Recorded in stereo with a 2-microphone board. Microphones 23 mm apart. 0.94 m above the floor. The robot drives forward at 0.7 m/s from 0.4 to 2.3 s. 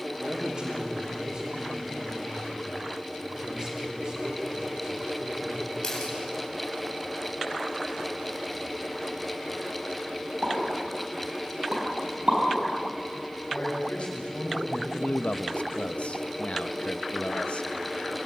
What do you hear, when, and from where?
0.2 s a man speaking: 50° right (ahead or behind), 2.5 m; by 5.7 s 35° right (ahead or behind), 3.5 m
5.8 s a camera shutter: 30° left (ahead or behind), 5.5 m
10.4 s a pop: 50° right (ahead or behind), 5 m
13.5 s a man speaking: 55° left (ahead or behind), 6 m
15.0 s a man speaking: 55° left (ahead or behind), 0.9 m